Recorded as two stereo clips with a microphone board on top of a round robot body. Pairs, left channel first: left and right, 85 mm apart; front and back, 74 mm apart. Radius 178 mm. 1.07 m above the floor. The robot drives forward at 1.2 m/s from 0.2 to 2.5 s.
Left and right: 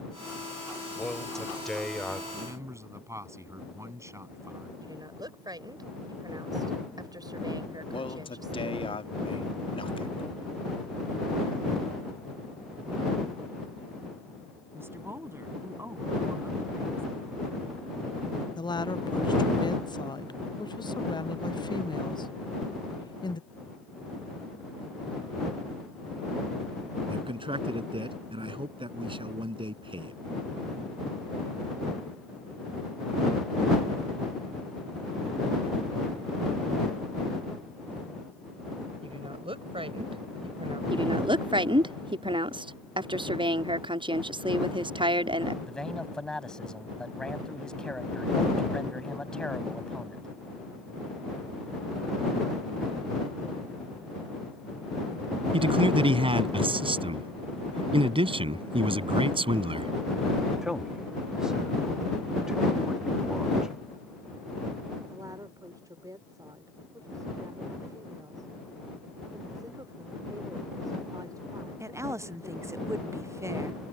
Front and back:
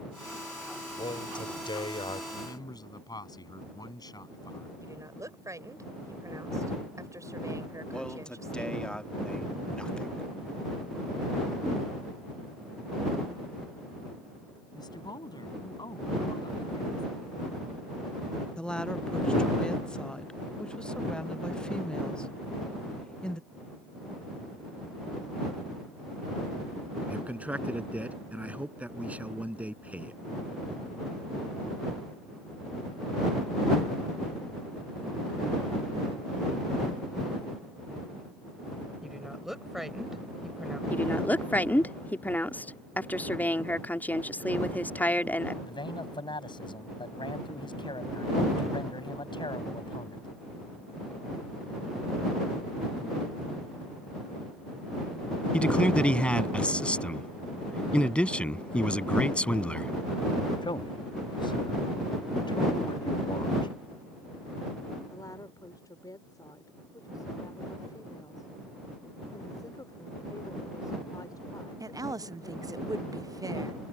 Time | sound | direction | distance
1.0 | a man speaking | 5° left | ?
2.3 | a man speaking | 30° right | ?
4.8 | a woman speaking | 130° right | ?
7.9 | a man speaking | 80° left | ?
14.7 | a woman speaking | 25° right | ?
18.6 | a woman speaking | 75° left | ?
27.1 | a man speaking | 110° right | ?
39.0 | a woman speaking | 95° right | ?
40.9 | a woman speaking | 70° right | ?
45.6 | a man speaking | 10° left | ?
55.5 | a man speaking | 75° right | ?
60.6 | a man speaking | 5° right | ?
65.1 | a woman speaking | 40° right | ?
71.8 | a woman speaking | 145° right | ?